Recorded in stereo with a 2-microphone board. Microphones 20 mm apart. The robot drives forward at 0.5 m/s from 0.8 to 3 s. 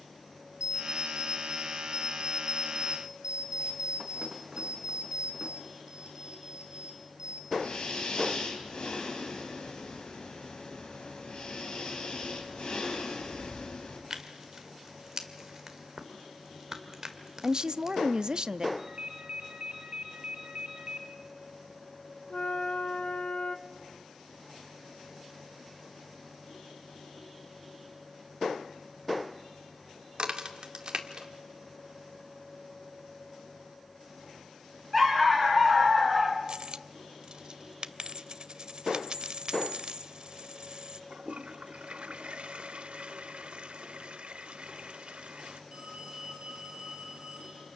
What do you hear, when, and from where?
0.6 s an alarm clock: 50° right (ahead or behind), 3 m; by 7.4 s 35° right (ahead or behind), 3.5 m
7.5 s breathing: 55° left (ahead or behind), 4.5 m
14.1 s tearing paper: 25° right (ahead or behind), 2 m
17.4 s a woman speaking: 35° right (ahead or behind), 0.5 m
18.8 s a ringtone: 70° right (ahead or behind), 8 m
22.3 s a flute: 55° left (ahead or behind), 1.6 m
30.2 s a crack: 45° right (ahead or behind), 2 m
34.9 s a dog barking: centre (ahead or behind), 3.5 m
36.5 s a dropped coin: 50° right (ahead or behind), 0.6 m
41.1 s a toilet flushing: 70° right (ahead or behind), 0.7 m
45.7 s a phone ringing: 45° right (ahead or behind), 7 m